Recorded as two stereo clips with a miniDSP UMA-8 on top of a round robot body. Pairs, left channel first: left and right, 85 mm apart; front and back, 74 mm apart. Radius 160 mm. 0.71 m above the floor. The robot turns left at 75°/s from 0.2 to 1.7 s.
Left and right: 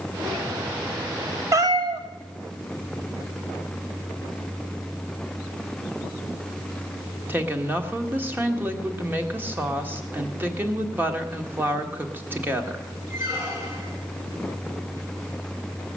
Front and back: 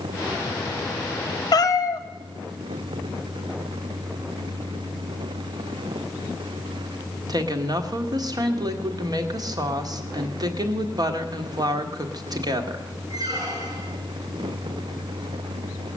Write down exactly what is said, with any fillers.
Take enough of the strength liquid to make a sauce and thicken with butter and flour cooked together.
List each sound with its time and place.
1.5 s a cat meowing: 35° right, 0.7 m; by 2.1 s 45° right, 0.7 m
7.3 s a woman speaking: 155° right, 1.6 m
13.1 s a squeak: 145° right, 5.5 m